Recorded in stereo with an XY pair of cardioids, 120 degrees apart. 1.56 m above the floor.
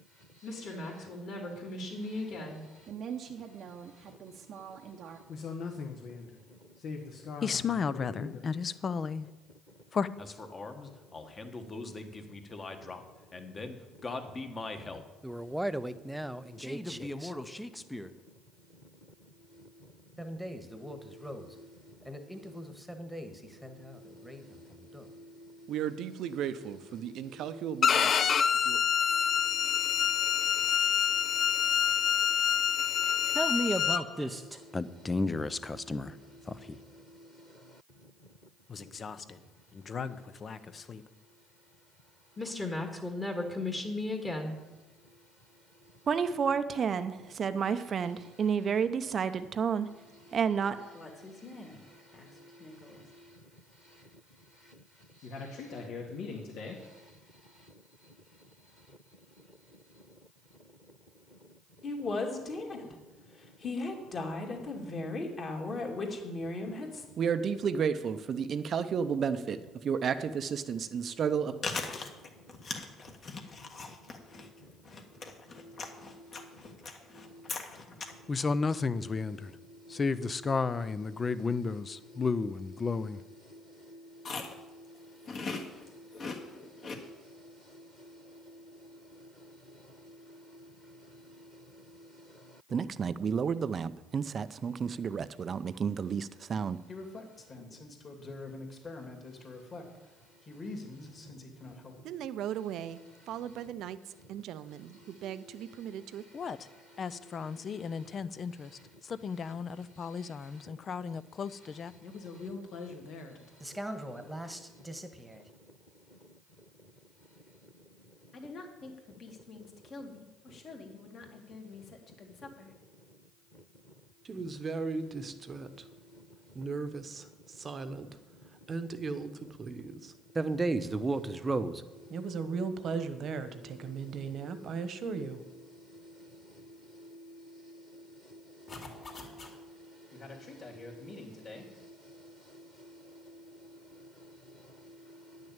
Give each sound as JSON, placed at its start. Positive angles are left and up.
{"t": 0.4, "sound": "a woman speaking", "azimuth_deg": 70, "distance_m": 3.0}
{"t": 2.9, "sound": "a woman speaking", "azimuth_deg": -55, "distance_m": 0.8}
{"t": 5.3, "sound": "a man speaking", "azimuth_deg": 55, "distance_m": 1.2}
{"t": 7.4, "sound": "a woman speaking", "azimuth_deg": 35, "distance_m": 0.5}
{"t": 10.2, "sound": "a man speaking", "azimuth_deg": 25, "distance_m": 1.4}
{"t": 15.2, "sound": "a man speaking", "azimuth_deg": -5, "distance_m": 0.5}
{"t": 16.6, "sound": "a man speaking", "azimuth_deg": 5, "distance_m": 0.8}
{"t": 20.2, "sound": "a man speaking", "azimuth_deg": 0, "distance_m": 1.5}
{"t": 25.7, "sound": "a man speaking", "azimuth_deg": -65, "distance_m": 0.8}
{"t": 27.8, "sound": "a violin", "azimuth_deg": 45, "distance_m": 0.5}
{"t": 33.4, "sound": "a man speaking", "azimuth_deg": -5, "distance_m": 0.6}
{"t": 34.7, "sound": "a man speaking", "azimuth_deg": 15, "distance_m": 0.5}
{"t": 38.7, "sound": "a man speaking", "azimuth_deg": 35, "distance_m": 0.8}
{"t": 42.4, "sound": "a woman speaking", "azimuth_deg": 15, "distance_m": 1.6}
{"t": 46.1, "sound": "a woman speaking", "azimuth_deg": -40, "distance_m": 0.6}
{"t": 50.9, "sound": "a woman speaking", "azimuth_deg": 25, "distance_m": 1.9}
{"t": 55.2, "sound": "a man speaking", "azimuth_deg": 65, "distance_m": 1.9}
{"t": 61.8, "sound": "a woman speaking", "azimuth_deg": 40, "distance_m": 2.5}
{"t": 67.2, "sound": "a man speaking", "azimuth_deg": -45, "distance_m": 0.7}
{"t": 71.6, "sound": "chewing", "azimuth_deg": 40, "distance_m": 1.5}
{"t": 78.3, "sound": "a man speaking", "azimuth_deg": 25, "distance_m": 0.6}
{"t": 84.2, "sound": "chewing", "azimuth_deg": 45, "distance_m": 1.8}
{"t": 92.7, "sound": "a man speaking", "azimuth_deg": -40, "distance_m": 0.5}
{"t": 96.9, "sound": "a man speaking", "azimuth_deg": 35, "distance_m": 2.5}
{"t": 102.0, "sound": "a woman speaking", "azimuth_deg": -70, "distance_m": 0.6}
{"t": 106.3, "sound": "a woman speaking", "azimuth_deg": 35, "distance_m": 0.5}
{"t": 112.0, "sound": "a woman speaking", "azimuth_deg": 65, "distance_m": 2.5}
{"t": 113.6, "sound": "a man speaking", "azimuth_deg": -5, "distance_m": 1.4}
{"t": 118.3, "sound": "a woman speaking", "azimuth_deg": 45, "distance_m": 2.0}
{"t": 124.2, "sound": "a woman speaking", "azimuth_deg": -30, "distance_m": 1.0}
{"t": 130.3, "sound": "a man speaking", "azimuth_deg": -20, "distance_m": 0.8}
{"t": 132.1, "sound": "a woman speaking", "azimuth_deg": -50, "distance_m": 1.2}
{"t": 138.7, "sound": "a zipper", "azimuth_deg": 35, "distance_m": 2.5}
{"t": 140.1, "sound": "a man speaking", "azimuth_deg": 35, "distance_m": 2.5}